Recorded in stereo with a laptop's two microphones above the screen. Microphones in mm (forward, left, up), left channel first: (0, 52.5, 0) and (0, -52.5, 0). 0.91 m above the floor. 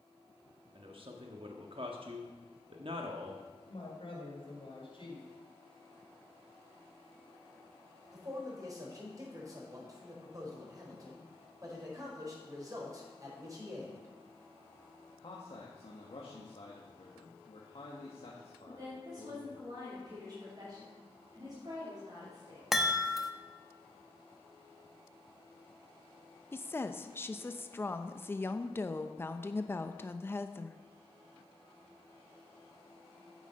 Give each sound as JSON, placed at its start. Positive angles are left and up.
{"t": 0.8, "sound": "a man speaking", "side_deg": -55, "distance_m": 1.3}
{"t": 3.7, "sound": "a woman speaking", "side_deg": 55, "distance_m": 3.5}
{"t": 8.1, "sound": "a man speaking", "side_deg": -35, "distance_m": 4.0}
{"t": 15.1, "sound": "a man speaking", "side_deg": 60, "distance_m": 1.4}
{"t": 18.7, "sound": "a woman speaking", "side_deg": -45, "distance_m": 2.5}
{"t": 22.7, "sound": "a chime", "side_deg": 0, "distance_m": 0.5}
{"t": 26.5, "sound": "a woman speaking", "side_deg": 20, "distance_m": 0.7}